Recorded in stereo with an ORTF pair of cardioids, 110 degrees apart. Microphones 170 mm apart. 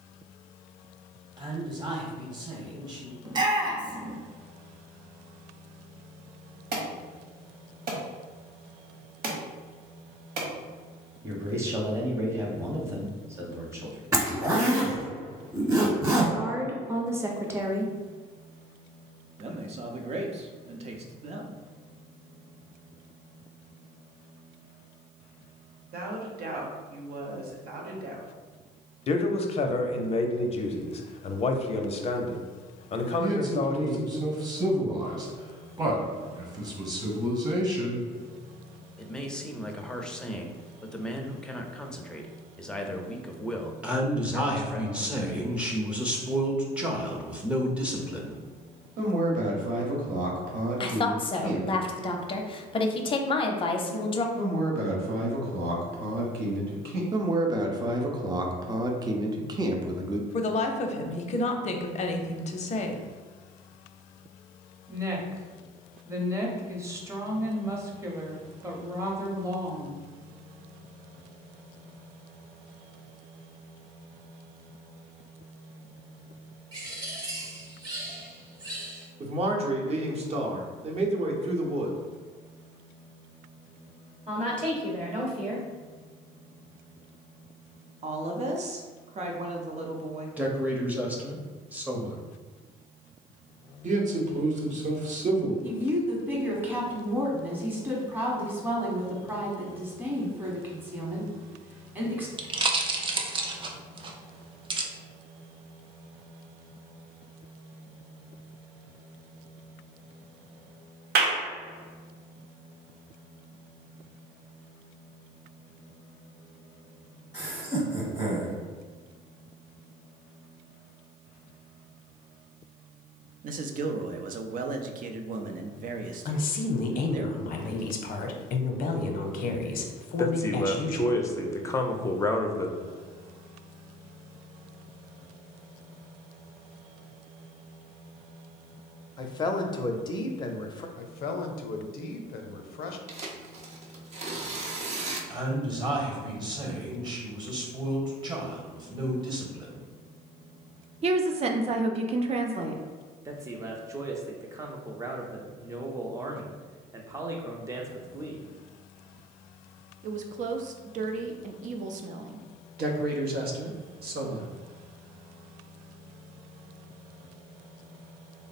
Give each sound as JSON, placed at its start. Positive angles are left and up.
{"t": 1.4, "sound": "a man speaking", "azimuth_deg": -25, "distance_m": 1.2}
{"t": 3.2, "sound": "a shout", "azimuth_deg": -25, "distance_m": 0.9}
{"t": 6.7, "sound": "an alarm", "azimuth_deg": -65, "distance_m": 1.1}
{"t": 11.2, "sound": "a man speaking", "azimuth_deg": -15, "distance_m": 1.0}
{"t": 14.1, "sound": "a zipper", "azimuth_deg": -20, "distance_m": 1.3}
{"t": 16.4, "sound": "a woman speaking", "azimuth_deg": -15, "distance_m": 0.7}
{"t": 19.4, "sound": "a man speaking", "azimuth_deg": -40, "distance_m": 0.7}
{"t": 25.9, "sound": "a woman speaking", "azimuth_deg": -65, "distance_m": 1.0}
{"t": 29.1, "sound": "a man speaking", "azimuth_deg": 40, "distance_m": 0.6}
{"t": 33.2, "sound": "a man speaking", "azimuth_deg": -25, "distance_m": 1.2}
{"t": 39.0, "sound": "a man speaking", "azimuth_deg": 5, "distance_m": 0.6}
{"t": 43.8, "sound": "a man speaking", "azimuth_deg": -5, "distance_m": 0.6}
{"t": 49.0, "sound": "a man speaking", "azimuth_deg": -50, "distance_m": 1.0}
{"t": 50.8, "sound": "a woman speaking", "azimuth_deg": 30, "distance_m": 0.6}
{"t": 54.4, "sound": "a man speaking", "azimuth_deg": -70, "distance_m": 1.2}
{"t": 57.1, "sound": "a man speaking", "azimuth_deg": -25, "distance_m": 0.6}
{"t": 60.3, "sound": "a woman speaking", "azimuth_deg": 40, "distance_m": 0.6}
{"t": 64.9, "sound": "a woman speaking", "azimuth_deg": -15, "distance_m": 0.9}
{"t": 76.7, "sound": "a bird", "azimuth_deg": -25, "distance_m": 1.0}
{"t": 79.2, "sound": "a man speaking", "azimuth_deg": -40, "distance_m": 0.9}
{"t": 84.3, "sound": "a woman speaking", "azimuth_deg": -30, "distance_m": 1.1}
{"t": 88.0, "sound": "a woman speaking", "azimuth_deg": -40, "distance_m": 0.7}
{"t": 90.4, "sound": "a man speaking", "azimuth_deg": -10, "distance_m": 0.8}
{"t": 93.8, "sound": "a man speaking", "azimuth_deg": -45, "distance_m": 0.9}
{"t": 95.6, "sound": "a woman speaking", "azimuth_deg": -10, "distance_m": 1.0}
{"t": 102.4, "sound": "a pop", "azimuth_deg": -30, "distance_m": 0.5}
{"t": 111.2, "sound": "a clap", "azimuth_deg": -70, "distance_m": 0.9}
{"t": 117.3, "sound": "laughter", "azimuth_deg": -20, "distance_m": 1.2}
{"t": 123.4, "sound": "a man speaking", "azimuth_deg": -50, "distance_m": 0.5}
{"t": 126.2, "sound": "a woman speaking", "azimuth_deg": 55, "distance_m": 0.7}
{"t": 130.2, "sound": "a man speaking", "azimuth_deg": 15, "distance_m": 0.5}
{"t": 139.2, "sound": "a man speaking", "azimuth_deg": 25, "distance_m": 0.6}
{"t": 141.0, "sound": "a man speaking", "azimuth_deg": 65, "distance_m": 0.6}
{"t": 143.1, "sound": "tearing paper", "azimuth_deg": -40, "distance_m": 0.8}
{"t": 145.3, "sound": "a man speaking", "azimuth_deg": -25, "distance_m": 1.2}
{"t": 151.0, "sound": "a woman speaking", "azimuth_deg": -40, "distance_m": 0.5}
{"t": 153.2, "sound": "a man speaking", "azimuth_deg": -20, "distance_m": 0.5}
{"t": 160.0, "sound": "a woman speaking", "azimuth_deg": -50, "distance_m": 0.5}
{"t": 162.8, "sound": "a man speaking", "azimuth_deg": -65, "distance_m": 0.7}